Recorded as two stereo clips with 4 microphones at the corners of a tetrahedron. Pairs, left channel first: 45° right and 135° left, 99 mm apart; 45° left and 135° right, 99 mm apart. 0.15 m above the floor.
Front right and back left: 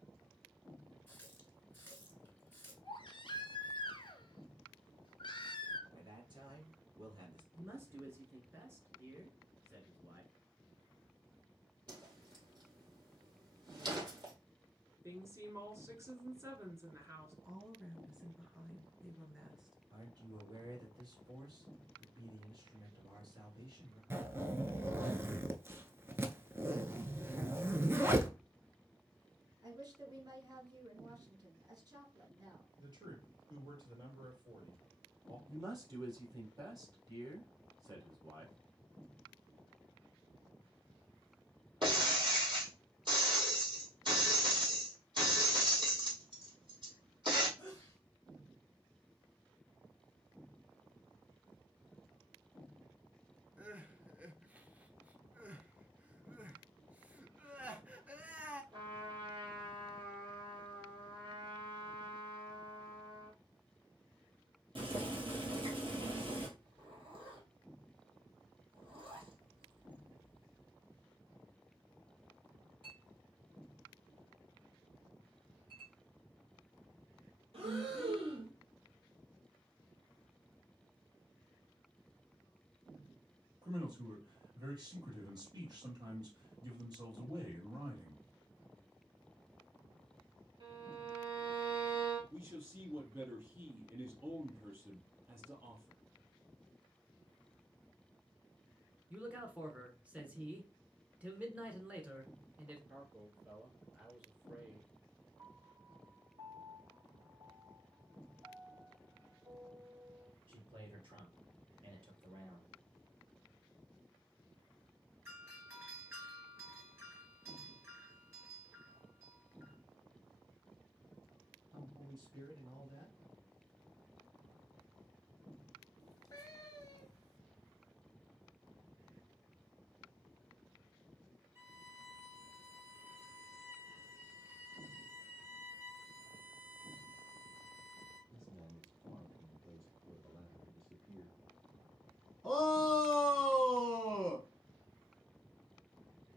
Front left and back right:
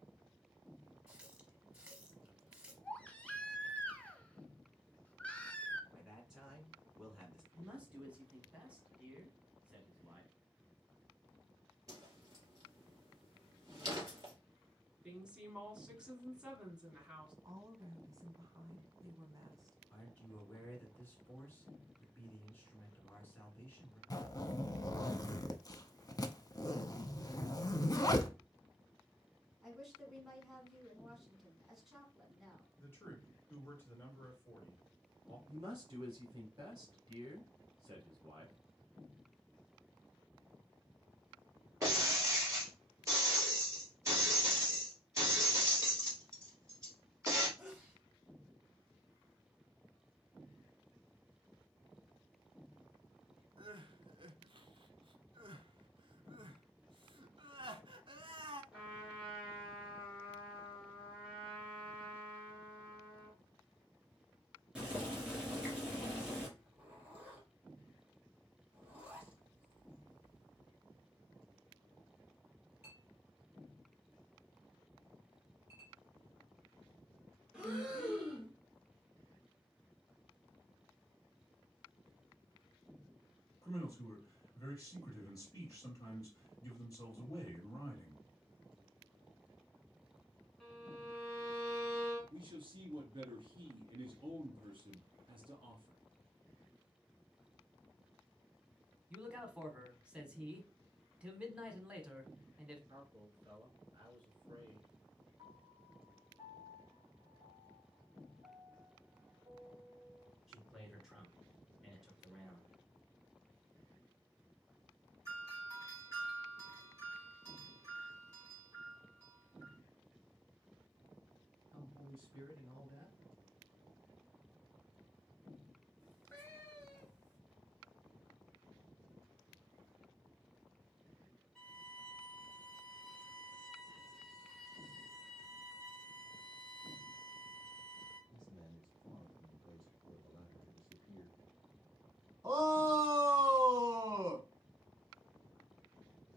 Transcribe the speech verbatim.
By that time, we'll have this. You must do as you think best, dear, said his wife. Things seem all sixes and sevens in the house. All around us and behind, they were massed. Aren't you aware that this force could be the instrument of our salvation? I wish that we might have you in Washington as chaplain now. The troop, who were to the number of forty. Well, you must do as you think best, dear, said his wife. Criminals who are very secretive in speech sometimes give themselves away in writing. We shall see what better he, in his own person, has to offer. You look out for her, says he, till midnight and later, and if... Dark old fella, I was afraid. She played her trump, and it took the round. Holy Spirit and all that. This man is far from the place where the latter disappeared. Oh!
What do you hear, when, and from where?
1.1 s a running tap: 75° right, 0.9 m
2.8 s a baby crying: 30° right, 0.5 m
5.9 s a man speaking: 140° left, 2 m
7.5 s a man speaking: 160° left, 1.4 m
11.9 s a whoosh: 170° left, 2.5 m
15.0 s a woman speaking: 155° left, 1.2 m
17.4 s a woman speaking: 145° right, 1.2 m
19.9 s a man speaking: 110° left, 2 m
24.1 s a zipper: 80° left, 0.5 m
29.6 s a woman speaking: 140° left, 1.8 m
32.8 s a man speaking: 110° left, 1.9 m
35.5 s a man speaking: straight behind, 2.5 m
41.8 s breaking glass: 165° left, 2.5 m
47.6 s a sneeze: 45° right, 1.1 m
53.6 s crying: 155° right, 0.5 m
58.7 s a trumpet: 150° left, 2.5 m
64.8 s boiling: 145° left, 1.9 m
66.6 s a zipper: 155° left, 3 m
72.8 s a clink: 165° left, 2.5 m
77.5 s breathing: 145° left, 1.6 m
83.6 s a man speaking: 95° left, 2.0 m
90.6 s a violin: 130° left, 1.6 m
92.3 s a man speaking: 165° right, 2.5 m
99.1 s a man speaking: 170° left, 1.0 m
102.9 s a man speaking: 160° right, 2.5 m
105.4 s a piano: straight behind, 0.7 m
110.5 s a man speaking: 140° left, 2.5 m
115.2 s a doorbell: 175° right, 3 m
121.7 s a man speaking: 165° left, 3 m
126.0 s a cat meowing: 15° right, 1.0 m
131.6 s a violin: 120° left, 1.5 m
138.3 s a man speaking: 75° left, 1.8 m
142.4 s a shout: 140° right, 1.3 m